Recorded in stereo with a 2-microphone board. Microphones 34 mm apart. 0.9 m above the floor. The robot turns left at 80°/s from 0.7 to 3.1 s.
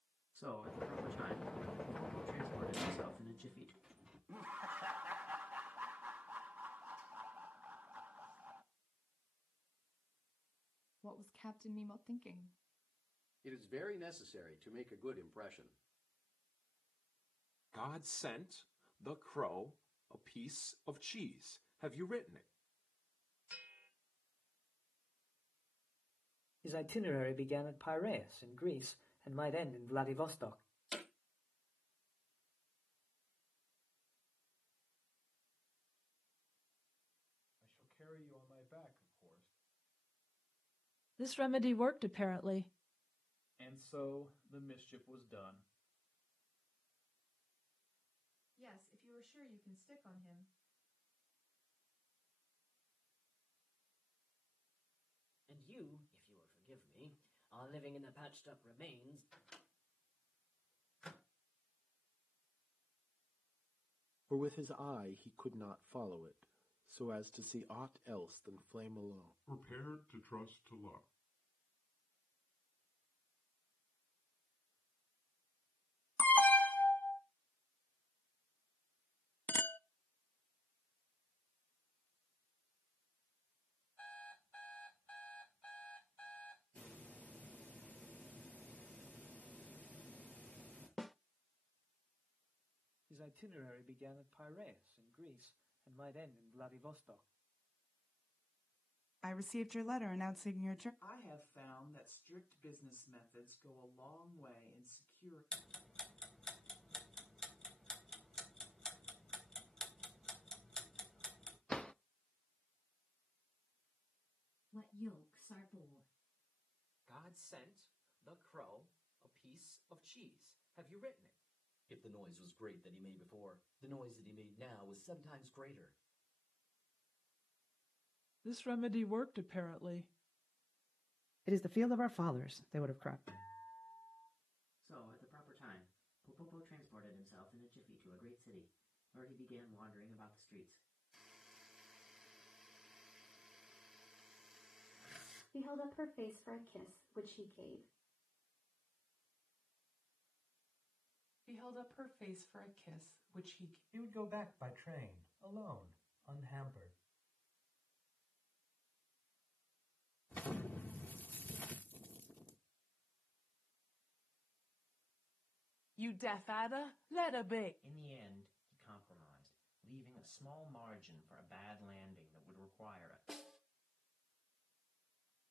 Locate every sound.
0.3 s a man speaking: 125° right, 9 m; by 3.7 s 40° left, 9 m
2.7 s a rattle: 5° left (ahead or behind), 1.7 m; by 4.2 s 25° right (ahead or behind), 1.7 m
4.3 s laughter: 55° right (ahead or behind), 1.0 m
11.0 s a woman speaking: 30° left (ahead or behind), 1.4 m
13.4 s a man speaking: 25° right (ahead or behind), 2.5 m
17.7 s a man speaking: 25° left (ahead or behind), 1.0 m
23.5 s a bell: 50° right (ahead or behind), 3 m
26.6 s a man speaking: 65° left (ahead or behind), 1.5 m
30.9 s hammering: 10° left (ahead or behind), 8.5 m
37.6 s a man speaking: 30° left (ahead or behind), 3.5 m
41.2 s a woman speaking: 10° left (ahead or behind), 0.6 m
43.6 s a man speaking: 50° left (ahead or behind), 1.7 m
48.6 s a woman speaking: 15° right (ahead or behind), 5.5 m
55.5 s a man speaking: 35° left (ahead or behind), 3.5 m
59.3 s a microwave: 25° left (ahead or behind), 2.5 m
64.3 s a man speaking: 50° right (ahead or behind), 0.8 m
69.5 s a man speaking: 75° left (ahead or behind), 4 m
76.2 s an alarm: 65° left (ahead or behind), 2 m
79.5 s a clink: 70° left (ahead or behind), 0.7 m
84.0 s an alarm clock: 45° left (ahead or behind), 3.5 m
86.7 s a hiss: 45° left (ahead or behind), 9.5 m
91.0 s a snare drum: 15° left (ahead or behind), 0.6 m
93.1 s a man speaking: 45° right (ahead or behind), 1.9 m
99.2 s a woman speaking: centre (ahead or behind), 1.0 m
101.0 s a woman speaking: 75° left (ahead or behind), 7 m
105.5 s ticking: 20° left (ahead or behind), 3.5 m
111.7 s a drawer: 30° left (ahead or behind), 0.5 m
114.7 s a woman speaking: 50° left (ahead or behind), 8.5 m
117.1 s a man speaking: 20° right (ahead or behind), 4.5 m
121.9 s a man speaking: 25° left (ahead or behind), 3 m
128.4 s a woman speaking: centre (ahead or behind), 0.6 m
131.5 s a man speaking: 10° left (ahead or behind), 0.6 m
133.3 s a guitar: 75° left (ahead or behind), 3 m
134.8 s a man speaking: 35° left (ahead or behind), 9.5 m
141.1 s a buzzer: 15° right (ahead or behind), 9 m
145.5 s a woman speaking: 75° left (ahead or behind), 3 m
151.5 s a woman speaking: 20° left (ahead or behind), 5.5 m
153.9 s a man speaking: 75° right (ahead or behind), 3.5 m
160.3 s an explosion: 60° left (ahead or behind), 0.7 m
166.0 s a woman speaking: 55° left (ahead or behind), 0.8 m
167.8 s a man speaking: 25° left (ahead or behind), 6 m
173.3 s a snare drum: 20° right (ahead or behind), 1.3 m